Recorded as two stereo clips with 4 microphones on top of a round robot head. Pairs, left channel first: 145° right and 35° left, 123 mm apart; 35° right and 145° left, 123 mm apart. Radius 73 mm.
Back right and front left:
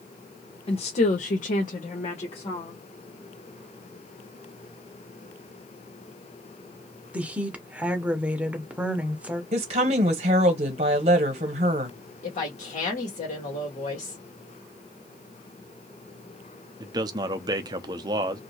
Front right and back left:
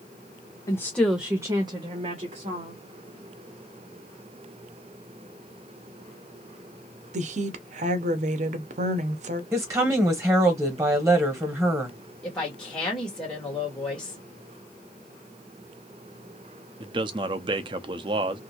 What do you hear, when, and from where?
0.7 s a woman speaking: 100° right, 0.7 m; by 2.7 s 170° left, 1.4 m
7.1 s a woman speaking: 115° left, 0.7 m
9.5 s a woman speaking: 75° left, 1.0 m
12.2 s a woman speaking: 120° right, 1.3 m
16.8 s a man speaking: 95° left, 0.5 m